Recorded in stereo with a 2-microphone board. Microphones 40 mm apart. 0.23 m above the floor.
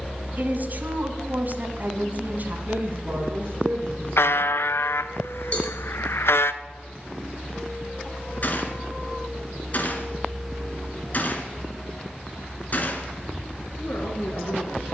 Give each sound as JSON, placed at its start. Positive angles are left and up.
{"t": 0.4, "sound": "a woman speaking", "side_deg": -50, "distance_m": 2.0}
{"t": 2.7, "sound": "a man speaking", "side_deg": -50, "distance_m": 2.5}
{"t": 4.2, "sound": "a buzzer", "side_deg": 85, "distance_m": 0.5}
{"t": 5.5, "sound": "a cowbell", "side_deg": 35, "distance_m": 3.5}
{"t": 8.4, "sound": "a gunshot", "side_deg": 45, "distance_m": 1.8}
{"t": 13.8, "sound": "a woman speaking", "side_deg": 65, "distance_m": 4.0}